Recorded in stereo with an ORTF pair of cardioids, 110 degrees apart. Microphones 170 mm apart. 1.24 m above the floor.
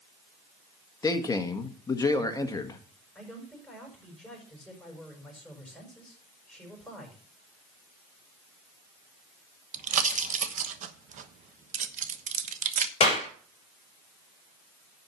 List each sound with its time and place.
1.0 s a man speaking: 20° left, 1.6 m
3.1 s a man speaking: 5° left, 5.5 m
9.7 s a pop: 50° right, 1.1 m
13.0 s a clap: 40° left, 3.5 m